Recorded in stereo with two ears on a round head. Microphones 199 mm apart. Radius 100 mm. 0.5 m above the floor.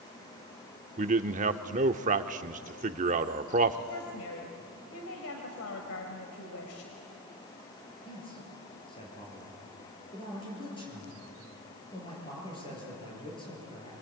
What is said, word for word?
We didn't have to know fractions to figure out our profit. Cousin Mary, you may have the flower garden if you wish. Yes, said Papa. But aren't you good, child? Well, my father says that my wits are fair.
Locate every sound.
1.0 s a man speaking: 35° right (ahead or behind), 0.9 m
3.9 s a woman speaking: 70° left (ahead or behind), 3 m
8.1 s a man speaking: 25° left (ahead or behind), 8.5 m